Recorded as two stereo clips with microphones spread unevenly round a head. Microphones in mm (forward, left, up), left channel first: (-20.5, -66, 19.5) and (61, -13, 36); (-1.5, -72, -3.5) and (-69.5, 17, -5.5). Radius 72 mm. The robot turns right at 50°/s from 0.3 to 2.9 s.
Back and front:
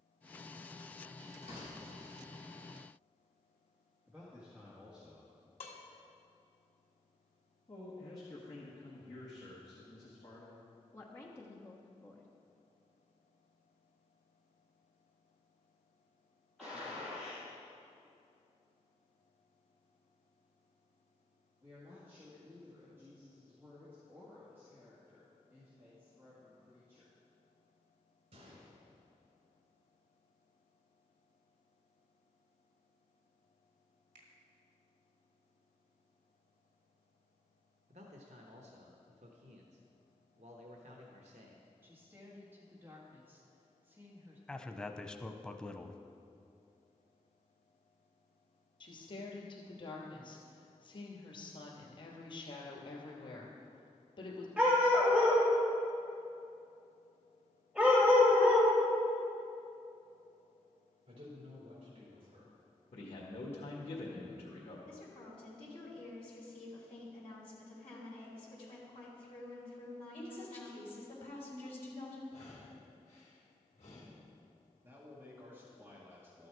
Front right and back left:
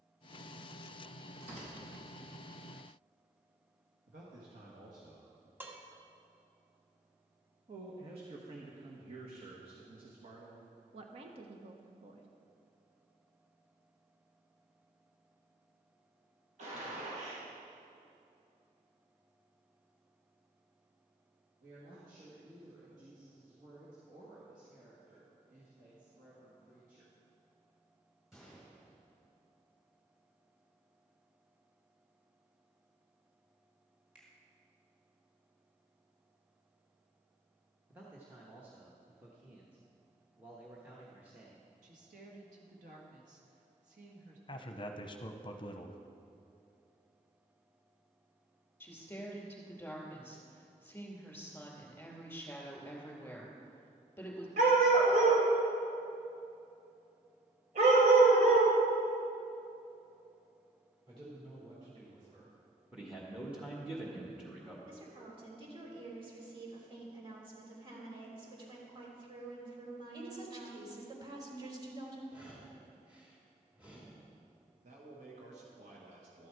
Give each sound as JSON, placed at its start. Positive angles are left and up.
{"t": 1.4, "sound": "tearing paper", "azimuth_deg": 75, "distance_m": 4.5}
{"t": 4.1, "sound": "a man speaking", "azimuth_deg": 115, "distance_m": 1.4}
{"t": 5.6, "sound": "dishes clattering", "azimuth_deg": -160, "distance_m": 1.4}
{"t": 7.7, "sound": "a man speaking", "azimuth_deg": 160, "distance_m": 1.3}
{"t": 10.9, "sound": "a woman speaking", "azimuth_deg": 150, "distance_m": 1.1}
{"t": 16.6, "sound": "a gunshot", "azimuth_deg": 125, "distance_m": 4.5}
{"t": 21.6, "sound": "a woman speaking", "azimuth_deg": 105, "distance_m": 2.0}
{"t": 28.3, "sound": "a gunshot", "azimuth_deg": 40, "distance_m": 3.0}
{"t": 34.1, "sound": "a finger snap", "azimuth_deg": 45, "distance_m": 1.6}
{"t": 37.9, "sound": "a man speaking", "azimuth_deg": 50, "distance_m": 1.0}
{"t": 41.8, "sound": "a woman speaking", "azimuth_deg": 110, "distance_m": 1.8}
{"t": 44.5, "sound": "a man speaking", "azimuth_deg": -75, "distance_m": 0.7}
{"t": 48.8, "sound": "a woman speaking", "azimuth_deg": -125, "distance_m": 2.5}
{"t": 54.6, "sound": "a dog barking", "azimuth_deg": 115, "distance_m": 2.0}
{"t": 61.1, "sound": "a man speaking", "azimuth_deg": 70, "distance_m": 4.0}
{"t": 62.9, "sound": "a man speaking", "azimuth_deg": -155, "distance_m": 1.8}
{"t": 64.9, "sound": "a woman speaking", "azimuth_deg": 165, "distance_m": 3.5}
{"t": 70.1, "sound": "a woman speaking", "azimuth_deg": 175, "distance_m": 3.5}
{"t": 72.3, "sound": "breathing", "azimuth_deg": -155, "distance_m": 2.5}
{"t": 74.8, "sound": "a man speaking", "azimuth_deg": 110, "distance_m": 1.6}